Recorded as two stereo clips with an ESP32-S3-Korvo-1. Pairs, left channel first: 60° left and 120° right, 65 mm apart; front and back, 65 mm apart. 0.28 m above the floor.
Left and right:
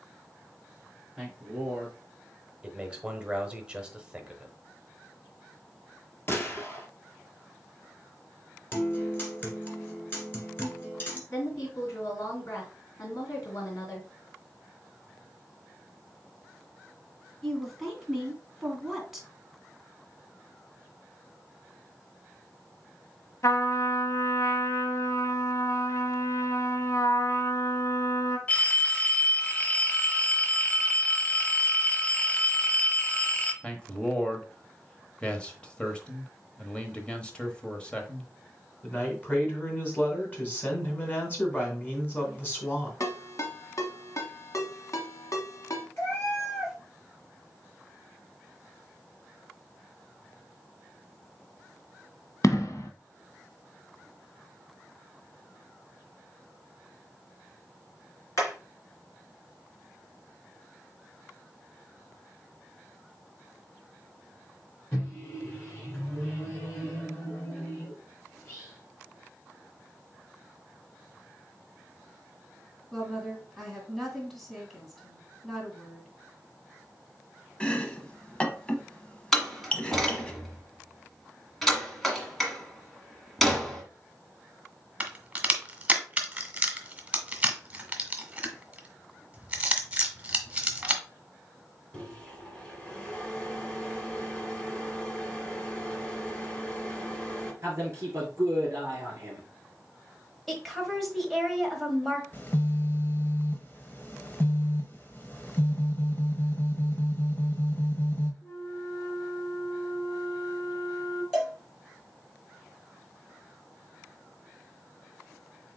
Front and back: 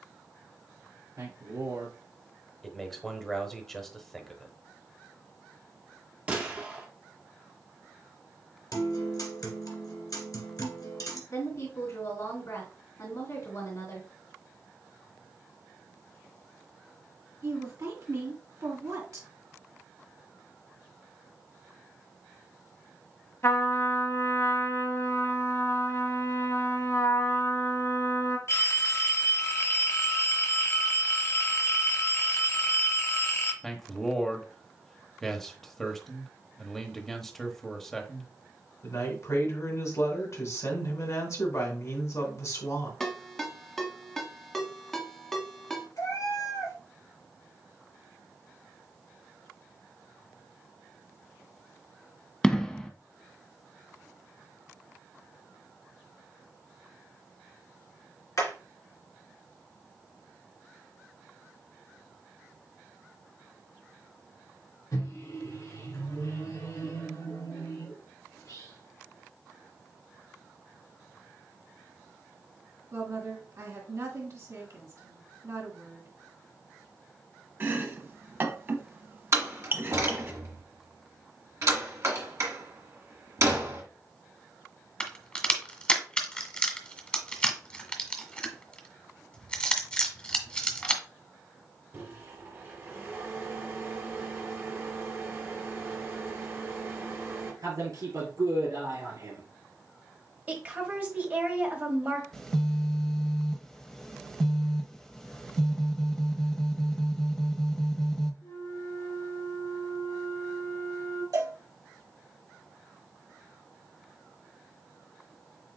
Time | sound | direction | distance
1.2 | a man speaking | 165° left | 3 m
2.6 | a man speaking | 80° right | 1.0 m
6.3 | a gunshot | 110° left | 1.2 m
8.7 | a guitar | 5° left | 1.6 m
11.3 | a woman speaking | 35° left | 3 m
17.4 | a woman speaking | 155° left | 2 m
23.4 | a trumpet | 40° left | 0.5 m
28.5 | a phone ringing | 5° left | 0.7 m
33.6 | a man speaking | 75° left | 0.9 m
38.8 | a man speaking | 10° left | 1.9 m
43.0 | a ringtone | 80° left | 1.2 m
46.0 | a cat meowing | 10° left | 3 m
52.4 | an explosion | 75° left | 0.9 m
58.4 | hammering | 25° left | 2.5 m
64.9 | a microwave | 15° left | 3 m
68.3 | whispering | 10° left | 3 m
72.9 | a woman speaking | 150° left | 2.5 m
77.6 | chopping | 130° left | 0.8 m
79.3 | a door slam | 145° left | 1.6 m
85.0 | a crack | 65° right | 1.0 m
91.9 | a microwave | 130° left | 1.7 m
97.6 | a man speaking | 165° right | 3 m
100.5 | a woman speaking | 145° left | 1.4 m
102.3 | a phone buzzing | 75° left | 0.9 m
108.4 | a flute | 15° left | 4 m
111.3 | a cowbell | 160° left | 2.5 m